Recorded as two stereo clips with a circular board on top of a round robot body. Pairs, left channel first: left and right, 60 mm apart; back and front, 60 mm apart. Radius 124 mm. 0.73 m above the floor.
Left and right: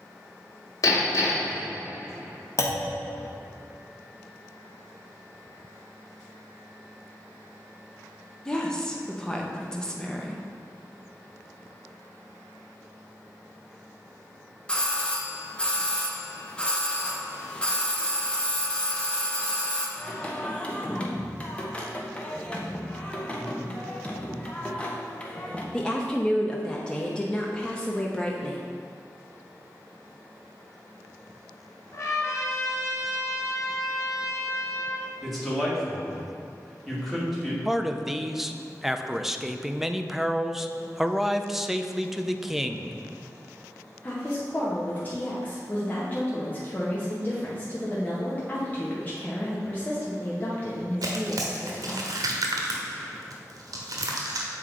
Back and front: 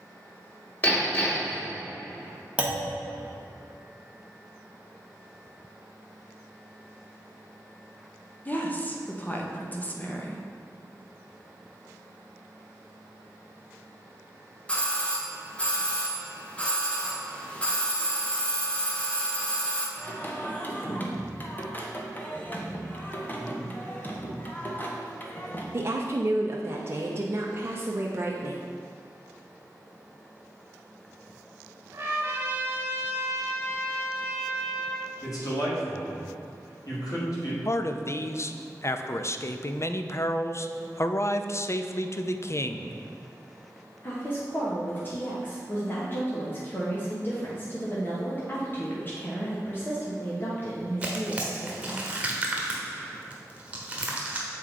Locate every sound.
0.8 s hammering: 120° left, 2 m
2.6 s a clunk: 65° left, 1.2 m
8.4 s a woman speaking: 160° left, 1.1 m
14.7 s a doorbell: 140° left, 1.3 m
20.0 s singing: 150° left, 1.2 m
25.7 s a woman speaking: 20° left, 0.8 m
31.9 s a trumpet: 55° left, 1.4 m
35.2 s a man speaking: 175° right, 2.5 m
37.6 s a man speaking: 170° right, 0.5 m
44.0 s a woman speaking: 145° left, 1.3 m
51.0 s tearing paper: 70° right, 0.9 m